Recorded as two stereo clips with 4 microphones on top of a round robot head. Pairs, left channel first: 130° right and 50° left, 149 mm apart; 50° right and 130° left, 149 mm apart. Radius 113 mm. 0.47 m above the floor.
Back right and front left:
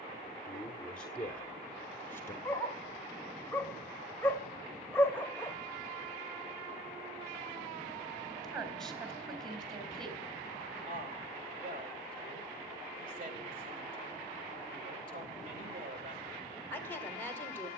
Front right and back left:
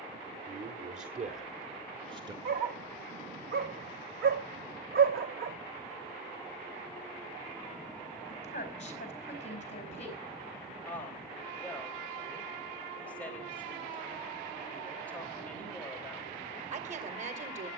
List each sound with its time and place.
0.5 s a man speaking: 145° left, 2.0 m; by 2.4 s 170° left, 1.1 m
2.5 s a dog barking: 155° left, 0.8 m
8.3 s a woman speaking: 10° right, 4 m
10.9 s a woman speaking: 30° left, 3.5 m
16.7 s a woman speaking: 155° left, 2 m